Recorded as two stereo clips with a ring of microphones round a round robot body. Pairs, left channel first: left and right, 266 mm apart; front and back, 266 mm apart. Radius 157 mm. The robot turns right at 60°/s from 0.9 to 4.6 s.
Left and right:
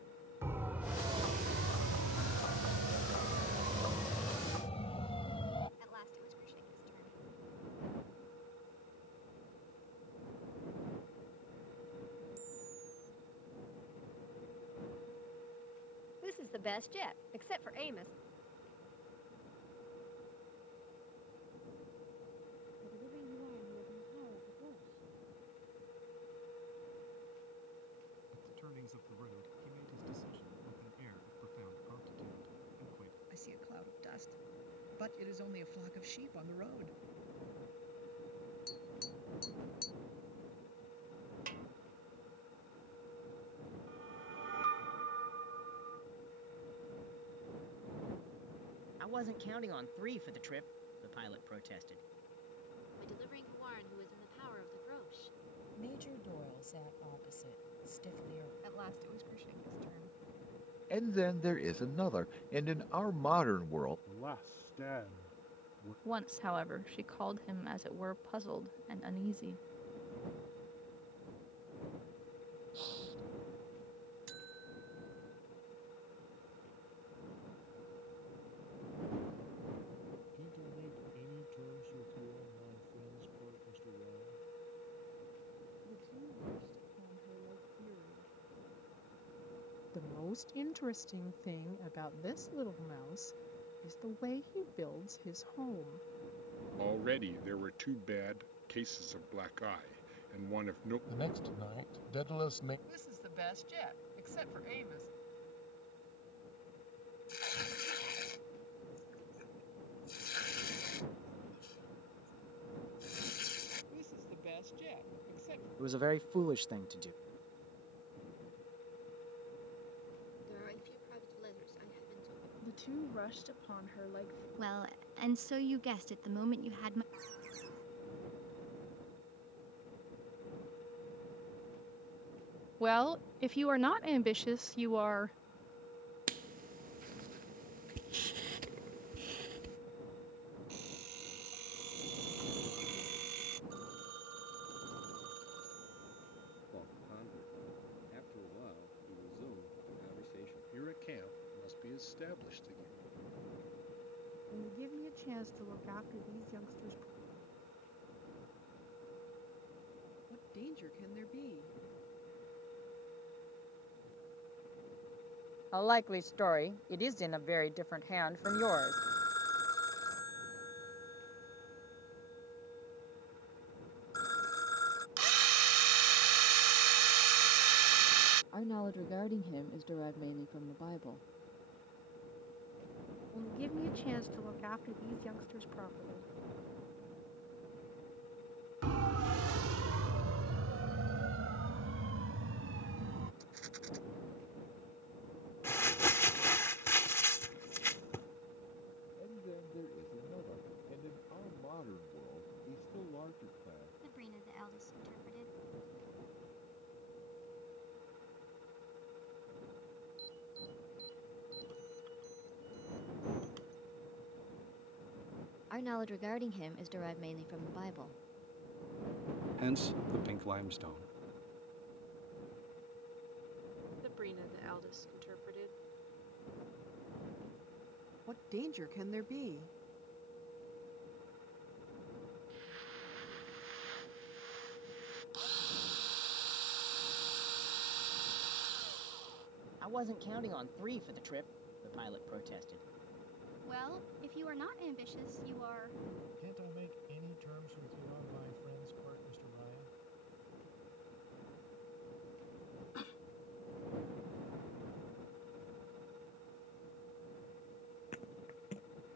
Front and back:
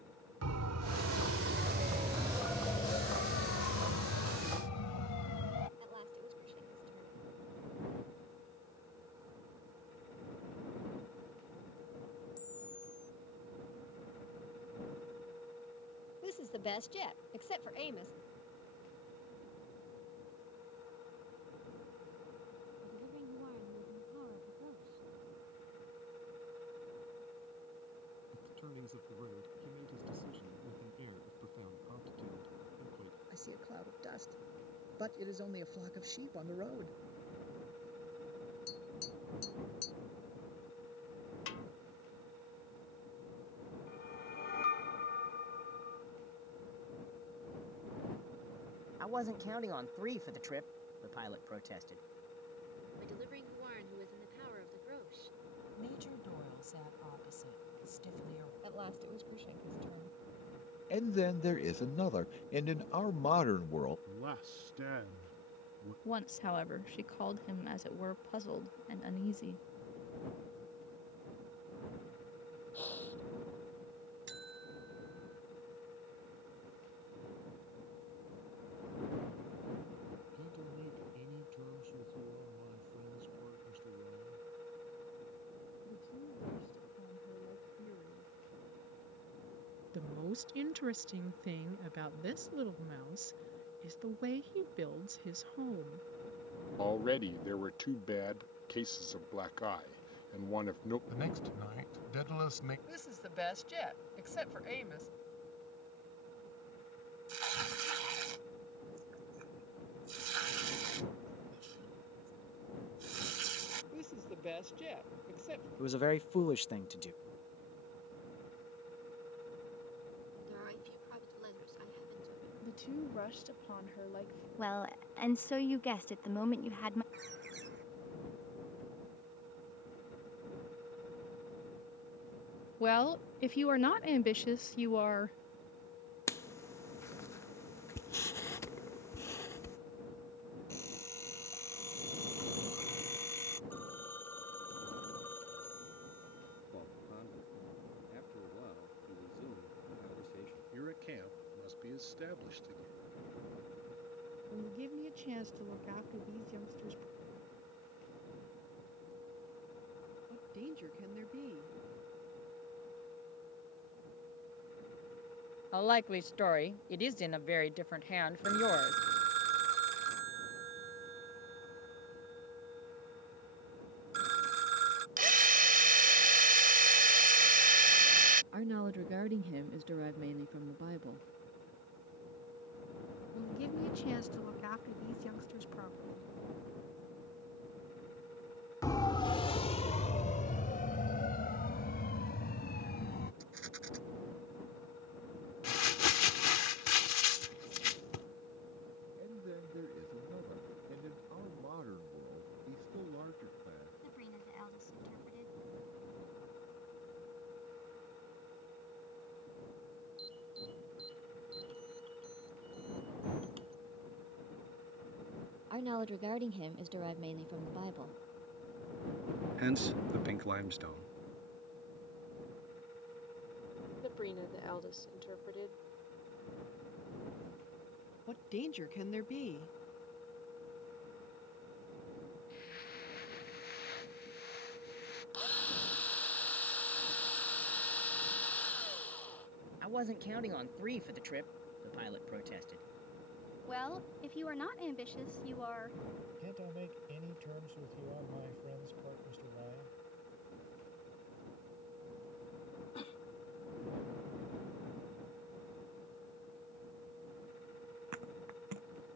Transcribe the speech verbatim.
This is the best yet, except for Amos. At the turnings of the road, he made his decision with an air of profound promptitude, and quite. I see a cloud of dust, but it is only a flock of sheep on the road. I wasn't counting on three for the trip, the pilot protested. We're delivering the Warren who was in the tower of the Grosh. Major Doyle sat opposite, stiffly erect. At last it was Grushenka's turn. And then there is another, and in our modern world... Last stand. Once, however, she called him, as it were, puzzled and uneasy. The most interesting thing about this little mouse is the way he builds his home. Already there were two bad cases of black eye, and one of no... The next night, Daedalus made... This is the best yet, except for Amos. This is the best yet, except for... It was a very foolish thing to do. The two rushed upon her like... Well, and so you guessed it the moment you had my... Well, if you are not ambitious, you are... After a while, we resumed the conversation. Here at camp must be established again. When you give me a chance to look after these youngsters... What danger can there be? A likely story. It is in a very different hand from yours. Our knowledge regarding him is derived mainly from the Bible. Will you give me a chance to look after these youngsters properly? And then there is another, and in our modern world, a still larger class. Sabrina, the eldest interpreted. Our knowledge regarding him is derived mainly from the Bible. Hence the pink limestone. Sabrina, the eldest, interpreted. What danger can there be? I wasn't counting on three for the trip, the pilot protested. Well, if you are not ambitious, you are... Can't I make any terms with you on my friend's part, Mister Ryan?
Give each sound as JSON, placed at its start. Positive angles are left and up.
{"t": 0.4, "sound": "a siren", "azimuth_deg": -170}
{"t": 5.8, "sound": "a woman speaking", "azimuth_deg": 110}
{"t": 12.4, "sound": "a camera shutter", "azimuth_deg": -75}
{"t": 16.2, "sound": "a woman speaking", "azimuth_deg": 15}
{"t": 22.8, "sound": "a woman speaking", "azimuth_deg": -155}
{"t": 28.3, "sound": "a man speaking", "azimuth_deg": -110}
{"t": 33.3, "sound": "a man speaking", "azimuth_deg": -105}
{"t": 38.7, "sound": "tapping", "azimuth_deg": 35}
{"t": 41.5, "sound": "a snare drum", "azimuth_deg": -35}
{"t": 43.9, "sound": "a whoosh", "azimuth_deg": -50}
{"t": 49.0, "sound": "a man speaking", "azimuth_deg": -105}
{"t": 53.0, "sound": "a woman speaking", "azimuth_deg": 125}
{"t": 55.8, "sound": "a woman speaking", "azimuth_deg": 35}
{"t": 58.6, "sound": "a woman speaking", "azimuth_deg": -110}
{"t": 60.9, "sound": "a man speaking", "azimuth_deg": 10}
{"t": 64.1, "sound": "a man speaking", "azimuth_deg": 170}
{"t": 66.0, "sound": "a woman speaking", "azimuth_deg": -10}
{"t": 72.7, "sound": "breathing", "azimuth_deg": -85}
{"t": 74.3, "sound": "a buzzer", "azimuth_deg": -135}
{"t": 80.3, "sound": "a man speaking", "azimuth_deg": -155}
{"t": 85.8, "sound": "a woman speaking", "azimuth_deg": -40}
{"t": 89.9, "sound": "a woman speaking", "azimuth_deg": 165}
{"t": 96.8, "sound": "a man speaking", "azimuth_deg": -70}
{"t": 101.1, "sound": "a man speaking", "azimuth_deg": 20}
{"t": 102.9, "sound": "a woman speaking", "azimuth_deg": -90}
{"t": 107.3, "sound": "tearing paper", "azimuth_deg": 150}
{"t": 113.9, "sound": "a woman speaking", "azimuth_deg": -95}
{"t": 115.8, "sound": "a man speaking", "azimuth_deg": -40}
{"t": 120.5, "sound": "a woman speaking", "azimuth_deg": 145}
{"t": 122.6, "sound": "a woman speaking", "azimuth_deg": 55}
{"t": 124.6, "sound": "a woman speaking", "azimuth_deg": -80}
{"t": 127.1, "sound": "a bird", "azimuth_deg": -135}
{"t": 132.8, "sound": "a woman speaking", "azimuth_deg": -5}
{"t": 136.3, "sound": "writing", "azimuth_deg": -70}
{"t": 140.7, "sound": "an alarm clock", "azimuth_deg": -80}
{"t": 143.7, "sound": "a phone ringing", "azimuth_deg": -80}
{"t": 146.7, "sound": "a man speaking", "azimuth_deg": 50}
{"t": 150.7, "sound": "a man speaking", "azimuth_deg": 135}
{"t": 154.5, "sound": "a woman speaking", "azimuth_deg": -160}
{"t": 160.3, "sound": "a woman speaking", "azimuth_deg": 130}
{"t": 165.7, "sound": "a woman speaking", "azimuth_deg": 20}
{"t": 168.4, "sound": "a phone ringing", "azimuth_deg": 170}
{"t": 175.2, "sound": "a drill", "azimuth_deg": -125}
{"t": 178.5, "sound": "a woman speaking", "azimuth_deg": 160}
{"t": 183.3, "sound": "a woman speaking", "azimuth_deg": 5}
{"t": 188.8, "sound": "a siren", "azimuth_deg": -75}
{"t": 193.4, "sound": "a rattle", "azimuth_deg": -140}
{"t": 195.6, "sound": "crumpling", "azimuth_deg": 10}
{"t": 199.2, "sound": "a man speaking", "azimuth_deg": 150}
{"t": 204.0, "sound": "a woman speaking", "azimuth_deg": 0}
{"t": 210.2, "sound": "an alarm", "azimuth_deg": -110}
{"t": 215.7, "sound": "a woman speaking", "azimuth_deg": 175}
{"t": 219.6, "sound": "a man speaking", "azimuth_deg": -150}
{"t": 224.0, "sound": "a woman speaking", "azimuth_deg": -70}
{"t": 228.3, "sound": "a woman speaking", "azimuth_deg": -25}
{"t": 232.5, "sound": "footsteps", "azimuth_deg": -55}
{"t": 235.3, "sound": "a drill", "azimuth_deg": -85}
{"t": 239.8, "sound": "a man speaking", "azimuth_deg": -155}
{"t": 243.7, "sound": "a woman speaking", "azimuth_deg": -85}
{"t": 246.4, "sound": "a man speaking", "azimuth_deg": -120}
{"t": 252.9, "sound": "a cough", "azimuth_deg": 65}
{"t": 258.1, "sound": "a thud", "azimuth_deg": 155}